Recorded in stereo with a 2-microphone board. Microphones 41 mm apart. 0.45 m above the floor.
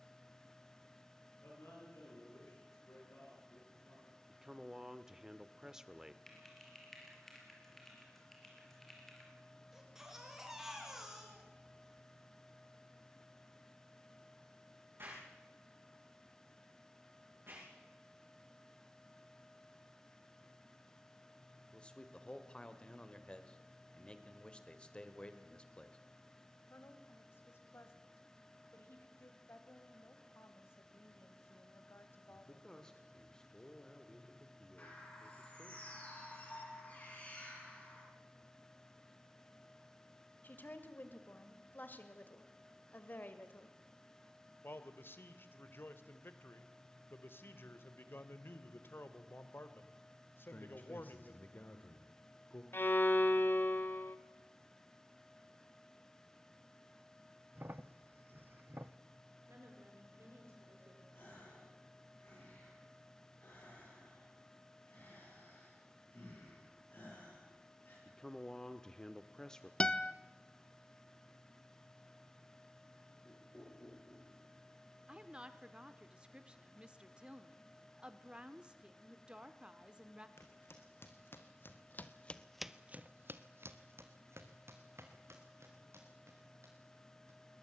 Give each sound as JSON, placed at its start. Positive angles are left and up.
{"t": 1.4, "sound": "a man speaking", "side_deg": 70, "distance_m": 9.5}
{"t": 4.3, "sound": "a man speaking", "side_deg": -10, "distance_m": 1.0}
{"t": 6.3, "sound": "typing on a keyboard", "side_deg": 5, "distance_m": 5.5}
{"t": 9.7, "sound": "a baby crying", "side_deg": -10, "distance_m": 3.5}
{"t": 15.0, "sound": "an explosion", "side_deg": -55, "distance_m": 7.5}
{"t": 21.7, "sound": "a man speaking", "side_deg": 20, "distance_m": 1.4}
{"t": 26.7, "sound": "a woman speaking", "side_deg": 65, "distance_m": 2.0}
{"t": 32.3, "sound": "a man speaking", "side_deg": 15, "distance_m": 1.7}
{"t": 34.8, "sound": "a bird", "side_deg": 40, "distance_m": 6.5}
{"t": 40.4, "sound": "a woman speaking", "side_deg": 45, "distance_m": 1.8}
{"t": 44.6, "sound": "a man speaking", "side_deg": 60, "distance_m": 1.4}
{"t": 50.4, "sound": "a man speaking", "side_deg": 45, "distance_m": 1.6}
{"t": 52.7, "sound": "a violin", "side_deg": 55, "distance_m": 0.8}
{"t": 57.5, "sound": "a crack", "side_deg": -50, "distance_m": 0.5}
{"t": 59.5, "sound": "a woman speaking", "side_deg": -80, "distance_m": 7.0}
{"t": 61.1, "sound": "a gasp", "side_deg": 55, "distance_m": 10.0}
{"t": 68.0, "sound": "a man speaking", "side_deg": 15, "distance_m": 0.8}
{"t": 69.8, "sound": "a guitar", "side_deg": 20, "distance_m": 0.6}
{"t": 73.2, "sound": "knocking", "side_deg": 35, "distance_m": 8.5}
{"t": 75.1, "sound": "a woman speaking", "side_deg": -25, "distance_m": 1.0}
{"t": 80.4, "sound": "footsteps", "side_deg": 70, "distance_m": 3.0}